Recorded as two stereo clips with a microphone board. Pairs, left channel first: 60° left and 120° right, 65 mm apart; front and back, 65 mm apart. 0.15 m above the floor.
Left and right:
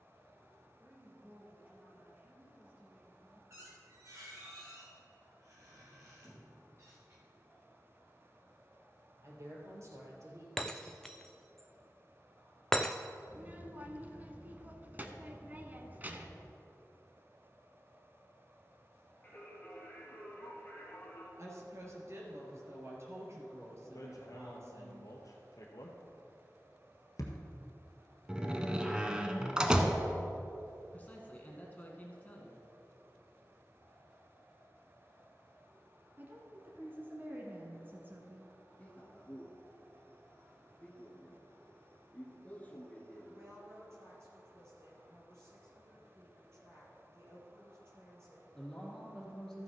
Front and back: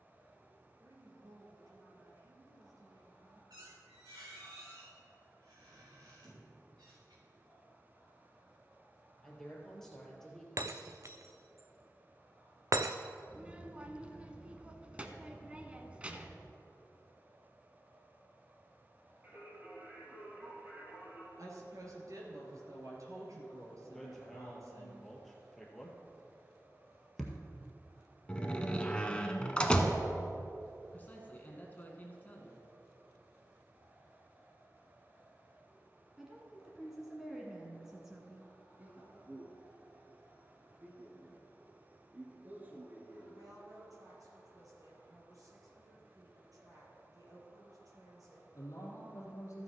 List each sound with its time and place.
0.8 s a woman speaking: 175° left, 2.5 m
3.5 s a squeak: 165° right, 3.5 m
9.2 s a woman speaking: 80° right, 2.5 m
10.6 s breaking glass: 145° left, 0.6 m
13.3 s a child speaking: 135° right, 0.8 m
19.2 s singing: 120° left, 3 m
21.4 s a woman speaking: 160° right, 3 m
23.9 s hammering: 90° left, 1.6 m
28.3 s a door slam: 55° right, 0.8 m
30.9 s a man speaking: 25° left, 1.5 m
36.2 s a woman speaking: 100° right, 1.2 m
38.8 s a man speaking: 125° left, 1.7 m
43.3 s a woman speaking: 165° right, 4 m
48.5 s a man speaking: 25° right, 2 m